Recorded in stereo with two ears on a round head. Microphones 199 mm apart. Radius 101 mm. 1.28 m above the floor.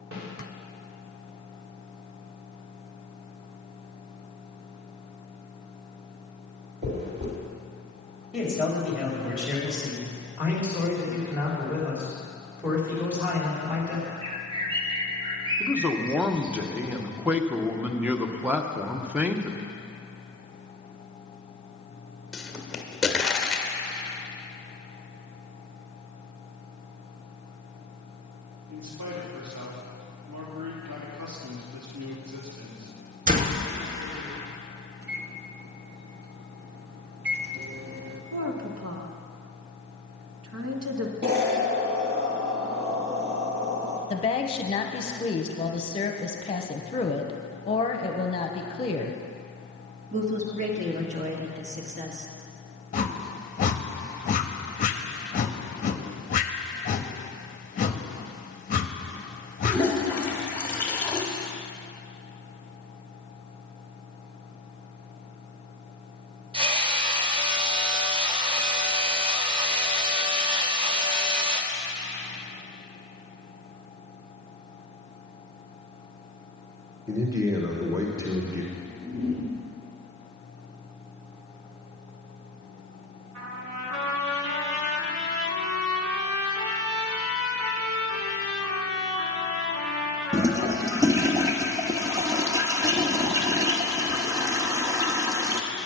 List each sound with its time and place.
0.1 s a snare drum: 70° right (ahead or behind), 4 m
6.8 s a dropped coin: 30° right (ahead or behind), 1.9 m
8.3 s a man speaking: 5° right (ahead or behind), 3.5 m
10.4 s a man speaking: 10° right (ahead or behind), 3.5 m
14.2 s a bird: 25° right (ahead or behind), 1.3 m
15.6 s a man speaking: 5° right (ahead or behind), 0.8 m
22.3 s a pop: centre (ahead or behind), 1.5 m
28.7 s a man speaking: 80° right, 3.5 m
33.3 s a door slam: 40° right (ahead or behind), 1.8 m
35.0 s a microwave: 50° right (ahead or behind), 0.9 m
38.3 s a woman speaking: 70° right (ahead or behind), 1.3 m
41.2 s an explosion: 50° right (ahead or behind), 2.5 m
44.1 s a woman speaking: 25° left (ahead or behind), 0.9 m
50.1 s a woman speaking: 35° right (ahead or behind), 1.6 m
52.9 s a whoosh: 35° left (ahead or behind), 0.7 m
59.6 s a toilet flushing: 10° left (ahead or behind), 1.9 m
66.5 s hammering: 25° right (ahead or behind), 0.8 m
77.1 s a man speaking: 15° right (ahead or behind), 1.1 m
78.7 s a whoosh: 30° right (ahead or behind), 1.8 m
83.3 s a trumpet: 70° right (ahead or behind), 3 m
90.3 s a toilet flushing: 15° right (ahead or behind), 0.8 m